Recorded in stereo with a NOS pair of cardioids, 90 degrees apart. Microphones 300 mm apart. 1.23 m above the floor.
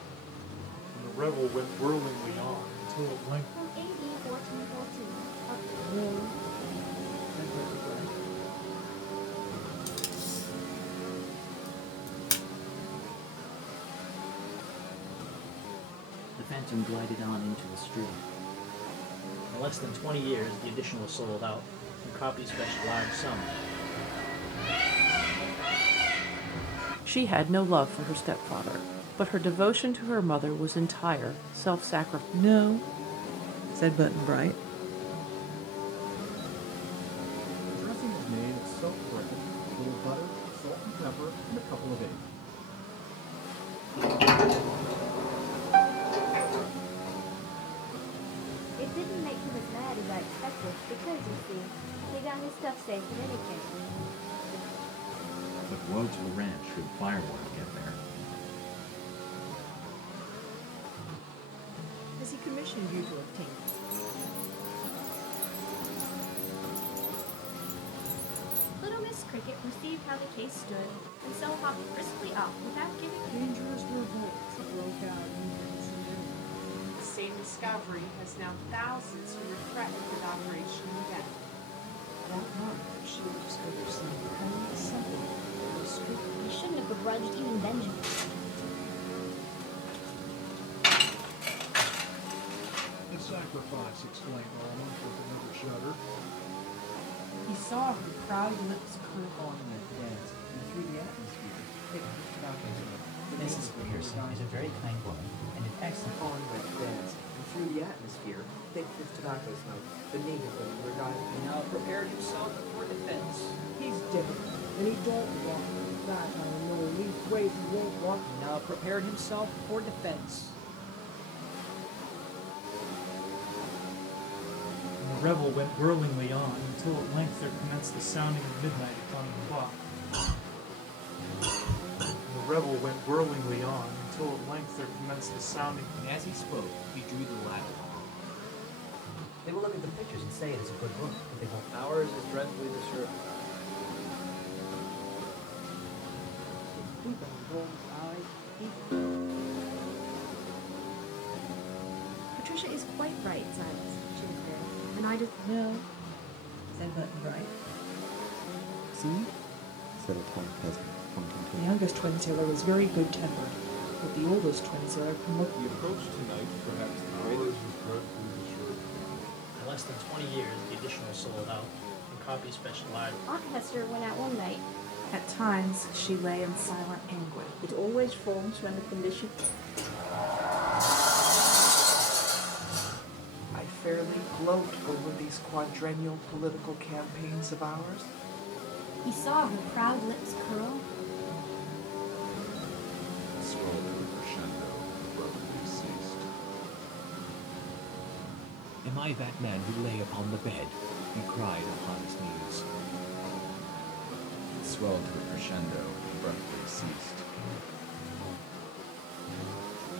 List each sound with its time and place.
0.9 s a man speaking: 5° left, 1.8 m; by 3.5 s 45° right, 1.6 m
3.5 s a woman speaking: 5° right, 1.5 m
5.8 s a woman speaking: 10° left, 1.4 m
9.9 s tape being pulled: 10° left, 1.2 m
16.4 s a man speaking: 30° left, 2 m
19.5 s a man speaking: straight ahead, 1.3 m
22.5 s a bird: 5° right, 2.5 m
27.1 s a woman speaking: 10° right, 0.6 m
32.3 s a woman speaking: 45° right, 0.5 m
37.7 s a man speaking: 55° right, 0.9 m
44.0 s a sliding door: 20° left, 1.7 m
45.7 s a piano: 65° right, 1.1 m
48.8 s a woman speaking: straight ahead, 0.8 m
55.7 s a man speaking: 25° left, 2 m
62.2 s a woman speaking: 40° right, 0.7 m
63.7 s keys jangling: 15° right, 1.2 m
68.8 s a woman speaking: 40° left, 0.9 m
73.3 s a woman speaking: 30° right, 0.9 m
77.0 s a woman speaking: 5° left, 2.5 m
82.3 s a woman speaking: 5° left, 2 m
86.4 s a woman speaking: 20° left, 1.1 m
88.0 s dishes clattering: straight ahead, 2.5 m
93.1 s a man speaking: 20° left, 1.8 m
97.5 s a woman speaking: 5° right, 3 m
99.4 s a woman speaking: 25° left, 3 m
103.4 s a man speaking: 5° right, 3 m
106.2 s a woman speaking: 10° right, 2 m
111.3 s a man speaking: 10° right, 1.9 m
113.8 s a woman speaking: 25° left, 0.8 m
118.3 s a man speaking: 10° right, 0.7 m
125.0 s a man speaking: 25° left, 2.0 m
130.1 s a cough: 65° right, 1.2 m
132.2 s a man speaking: 10° right, 2.0 m
136.0 s a man speaking: 20° left, 1.4 m
139.4 s a man speaking: 5° right, 3 m
141.7 s a man speaking: straight ahead, 1.6 m
146.8 s a man speaking: 10° right, 1.0 m
148.9 s a guitar: 20° left, 2.5 m
152.4 s a woman speaking: 40° right, 0.9 m
155.4 s a woman speaking: 30° right, 1.8 m
158.9 s a man speaking: 25° right, 0.6 m
161.6 s a woman speaking: 20° right, 1.0 m
165.6 s a man speaking: 25° right, 1.0 m
167.1 s a man speaking: 5° left, 2.5 m
169.6 s a man speaking: 5° right, 2.5 m
173.3 s a woman speaking: straight ahead, 0.9 m
175.1 s a woman speaking: 5° right, 1.2 m
177.6 s a woman speaking: 15° left, 2.5 m
179.4 s a sliding door: 10° left, 1.8 m
183.5 s a woman speaking: 5° left, 2 m
189.1 s a woman speaking: 20° left, 1.5 m
193.3 s a man speaking: 65° right, 1.1 m
198.8 s a man speaking: 20° right, 0.6 m
204.6 s a man speaking: 60° right, 0.9 m